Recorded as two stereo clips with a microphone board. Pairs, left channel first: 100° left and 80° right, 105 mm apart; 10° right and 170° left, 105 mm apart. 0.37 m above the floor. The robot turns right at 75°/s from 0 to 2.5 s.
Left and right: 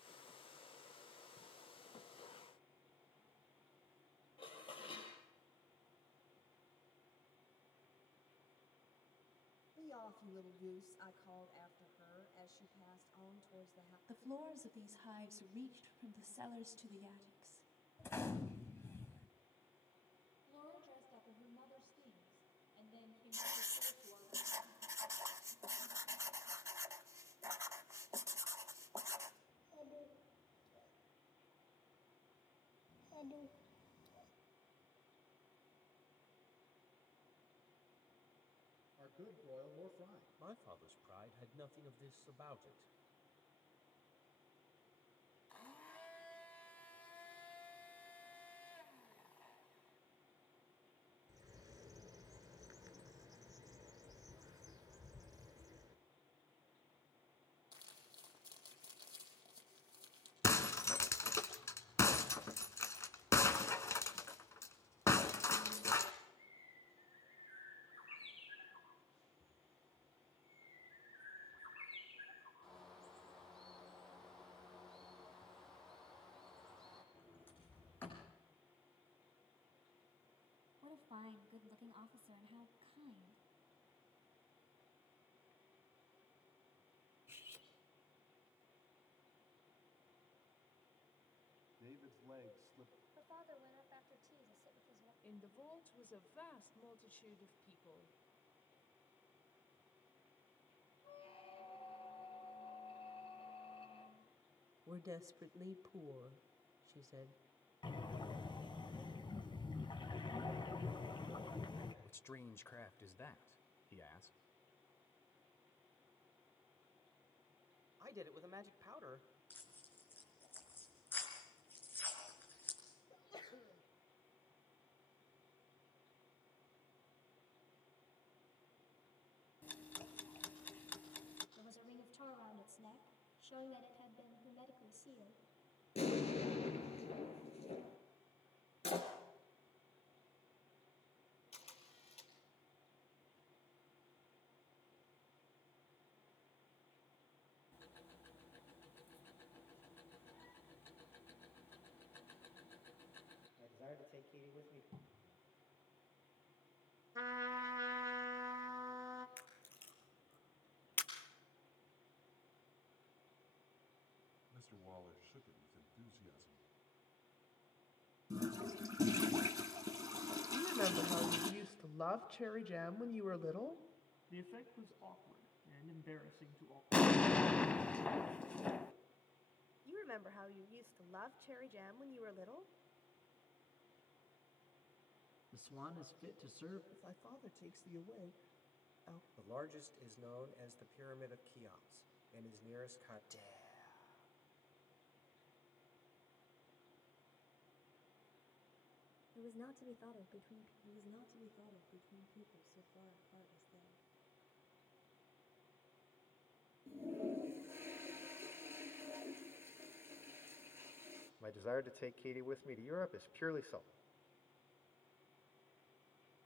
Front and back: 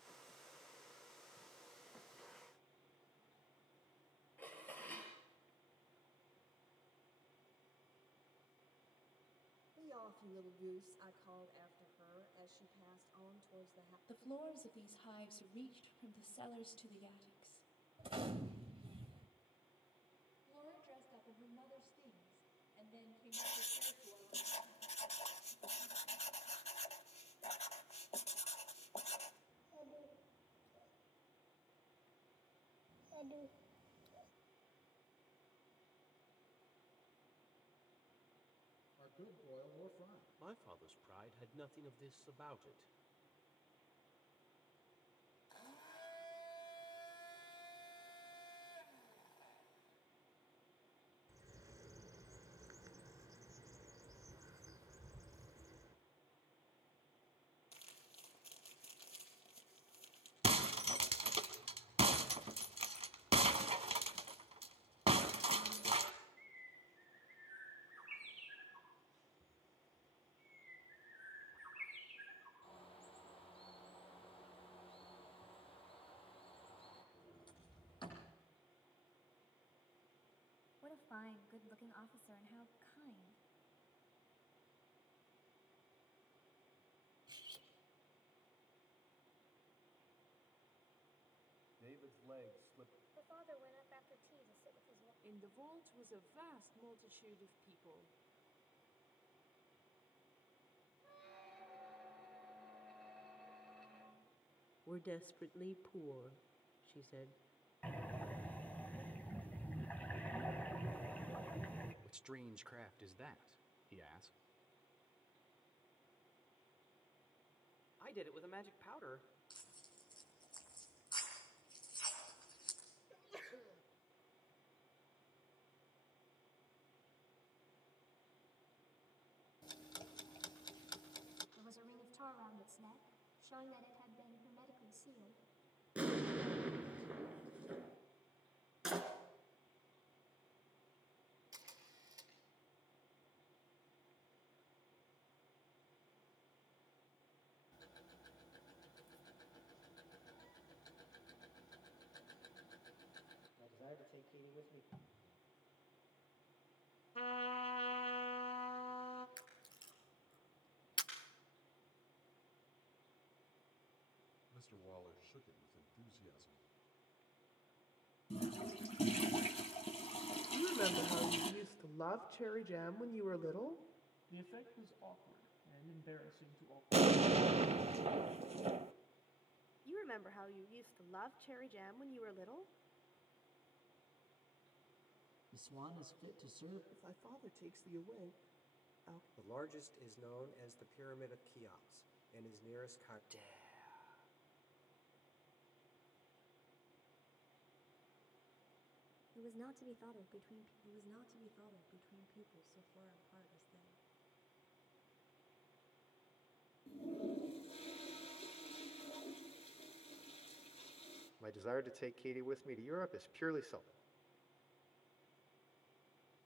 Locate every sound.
4.4 s dishes clattering: 65° left, 6 m
9.8 s a woman speaking: 140° left, 1.7 m
14.1 s a woman speaking: 20° right, 2.5 m
18.0 s a gunshot: 160° left, 1.5 m
20.5 s a woman speaking: 55° left, 8.5 m
23.3 s writing: 15° right, 0.6 m
29.5 s a child speaking: 55° left, 9.5 m
32.9 s a child speaking: 140° left, 1.2 m
39.0 s a man speaking: 25° right, 4.5 m
40.4 s a man speaking: 110° right, 1.0 m
45.5 s a blender: 25° left, 2.5 m
51.3 s a bird: 135° right, 2 m
57.7 s crumpling: 30° right, 5 m
60.4 s breaking glass: 160° left, 1.4 m
66.4 s a bird: 80° left, 8 m
72.6 s a bird: 15° left, 5.5 m
77.1 s a sliding door: 30° left, 7.5 m
80.8 s a woman speaking: 85° right, 2.0 m
87.3 s cutlery clinking: 150° right, 2 m
91.8 s a man speaking: 130° right, 2 m
93.2 s a woman speaking: 125° right, 1.5 m
95.2 s a woman speaking: 140° left, 1.1 m
101.0 s a squeak: 75° left, 3.5 m
104.9 s a woman speaking: 75° right, 1.0 m
107.8 s breathing: 65° left, 2.5 m
112.0 s a man speaking: 100° left, 0.8 m
118.0 s a man speaking: 75° right, 1.2 m
119.5 s tearing paper: 30° left, 5.5 m
123.1 s a sneeze: 80° left, 1.9 m
129.6 s ticking: 30° left, 1.4 m
131.6 s a woman speaking: 110° left, 4.5 m
135.9 s an explosion: 90° left, 3 m
138.8 s a door slam: 85° left, 4 m
141.5 s a camera shutter: 110° left, 5 m
147.7 s ticking: 35° left, 3 m
153.6 s a man speaking: 30° left, 6 m
154.9 s a cupboard door: 100° right, 1.6 m
157.2 s a trumpet: 25° right, 2 m
159.4 s a camera shutter: 30° left, 4 m
164.5 s a man speaking: 20° right, 2 m
168.3 s a toilet flushing: 25° right, 1.7 m
170.5 s a woman speaking: 25° left, 1.2 m
174.3 s a man speaking: 30° left, 1.9 m
176.9 s an explosion: 175° left, 0.5 m
179.8 s a woman speaking: 65° right, 0.9 m
185.5 s a man speaking: 160° right, 3 m
186.9 s a man speaking: 135° left, 1.1 m
189.4 s a man speaking: 45° right, 1.4 m
193.3 s whispering: 110° left, 1.3 m
199.3 s a woman speaking: 80° left, 0.9 m
200.8 s a woman speaking: 80° left, 5 m
206.9 s a toilet flushing: 10° right, 1.5 m
211.4 s a man speaking: 90° left, 0.8 m